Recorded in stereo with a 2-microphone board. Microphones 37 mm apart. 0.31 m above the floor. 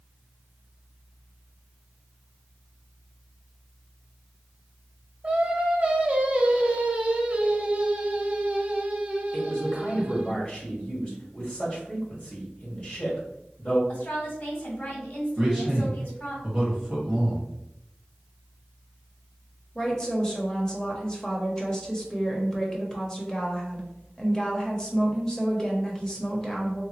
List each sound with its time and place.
5.2 s singing: 35° right (ahead or behind), 0.8 m
9.3 s a man speaking: 25° left (ahead or behind), 1.7 m
13.9 s a woman speaking: 50° left (ahead or behind), 1.5 m
15.4 s a man speaking: 5° left (ahead or behind), 1.6 m
19.8 s a woman speaking: 20° left (ahead or behind), 0.8 m